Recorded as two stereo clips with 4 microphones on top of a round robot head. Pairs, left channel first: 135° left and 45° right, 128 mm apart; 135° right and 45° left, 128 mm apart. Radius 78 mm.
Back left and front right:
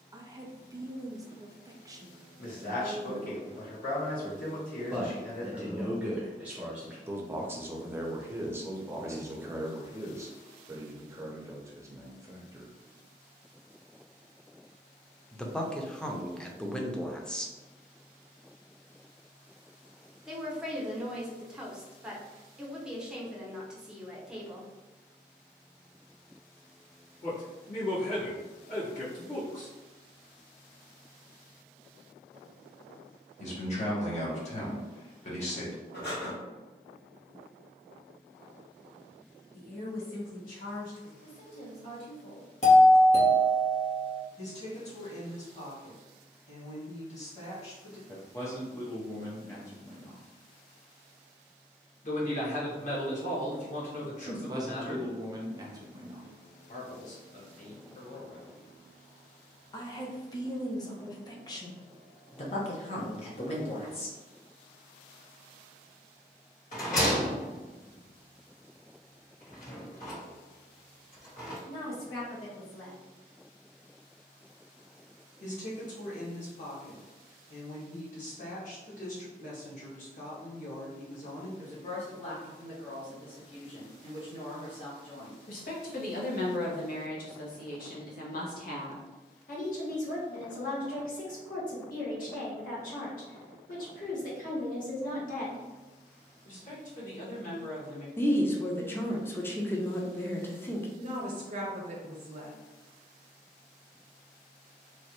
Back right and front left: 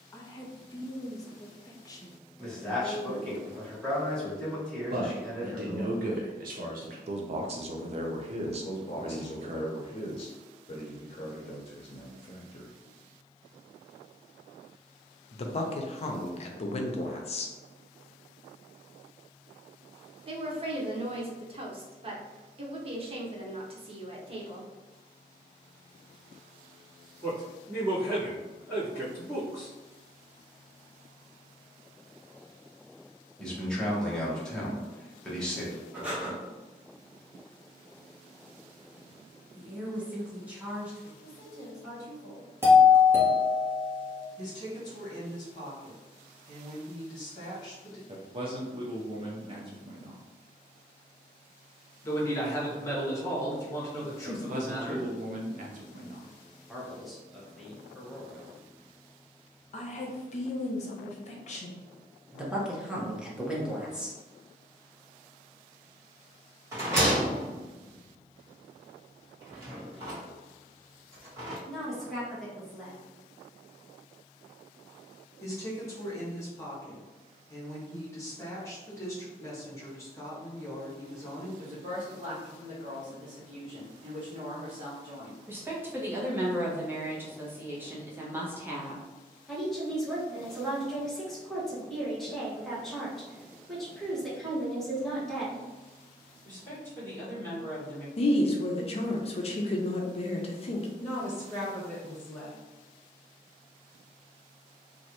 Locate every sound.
0.1 s a woman speaking: 90° right, 0.7 m
2.4 s a man speaking: 140° left, 1.4 m
4.9 s a man speaking: 35° left, 0.6 m
7.1 s a man speaking: 25° left, 0.6 m
8.6 s a man speaking: 110° right, 0.6 m
15.3 s a man speaking: 140° right, 0.6 m
20.3 s a woman speaking: 35° left, 0.8 m
27.2 s a man speaking: 130° left, 1.6 m
33.4 s a man speaking: 140° left, 1.2 m
35.9 s breathing: 125° left, 1.0 m
39.5 s a woman speaking: 120° left, 1.4 m
41.2 s a woman speaking: 160° left, 1.9 m
42.6 s a doorbell: 115° left, 1.4 m
44.4 s a woman speaking: 170° left, 1.9 m
48.1 s a man speaking: 75° left, 0.7 m
52.0 s a man speaking: 155° left, 1.6 m
54.2 s a man speaking: 15° left, 0.5 m
56.7 s a man speaking: 135° left, 1.1 m
59.7 s a woman speaking: 165° right, 0.9 m
62.3 s a man speaking: 125° left, 1.1 m
66.7 s a rattle: 115° left, 1.9 m
71.7 s a woman speaking: 135° left, 1.4 m
75.4 s a woman speaking: 155° left, 1.5 m
81.6 s a woman speaking: 100° left, 1.1 m
85.5 s a woman speaking: 120° left, 1.0 m
89.5 s a woman speaking: 135° left, 1.5 m
96.5 s a woman speaking: 150° left, 1.9 m
98.2 s a woman speaking: 155° right, 0.5 m
101.0 s a woman speaking: 60° right, 0.8 m